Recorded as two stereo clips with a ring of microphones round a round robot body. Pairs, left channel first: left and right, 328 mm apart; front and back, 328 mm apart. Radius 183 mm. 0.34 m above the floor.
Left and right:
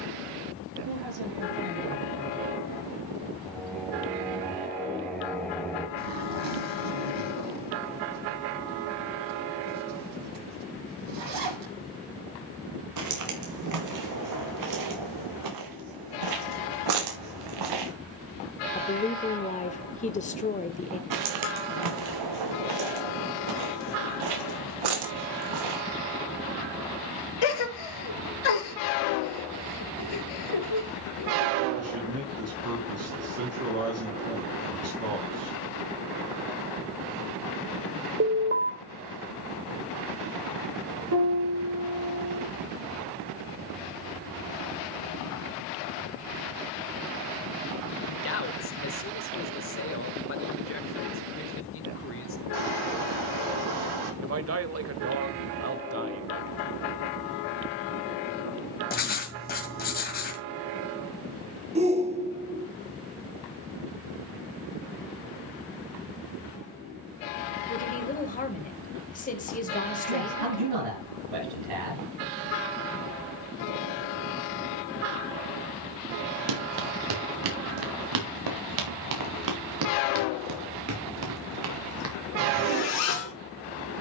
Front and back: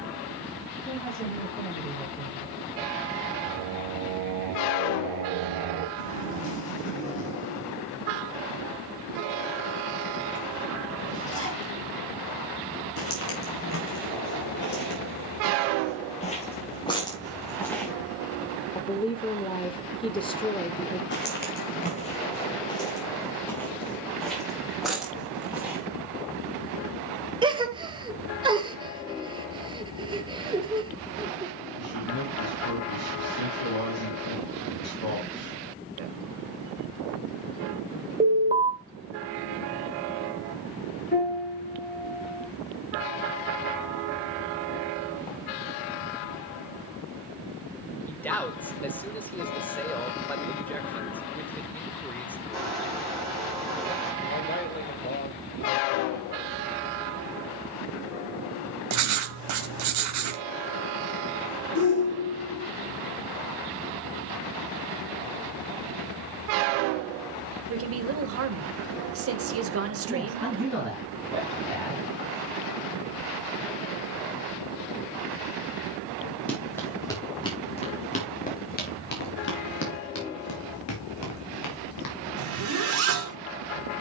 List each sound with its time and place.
0.8 s a woman speaking: 90° right, 7.5 m
3.5 s singing: straight behind, 1.5 m
6.0 s a zipper: 70° right, 8.5 m
13.0 s footsteps: 55° right, 4.5 m; by 17.9 s 90° right, 3 m
18.8 s a woman speaking: 55° left, 1.0 m
21.1 s footsteps: 60° right, 2.5 m; by 25.8 s 95° right, 5.5 m
27.4 s a gasp: 105° left, 1.6 m
31.8 s a man speaking: 50° right, 5 m
38.2 s an alarm: 120° right, 2 m
41.1 s a piano: 65° right, 5.5 m
48.1 s a man speaking: 80° left, 1.4 m
52.5 s crushing: 90° right, 7 m
54.2 s a man speaking: 55° right, 1.4 m
58.9 s writing: 150° left, 2 m
61.8 s a shout: 25° right, 1.3 m
67.7 s a woman speaking: 150° left, 2 m
70.1 s a man speaking: 95° right, 7 m
76.5 s running footsteps: 85° right, 3.5 m; by 82.2 s 45° right, 4.5 m
82.4 s a zipper: 135° left, 4 m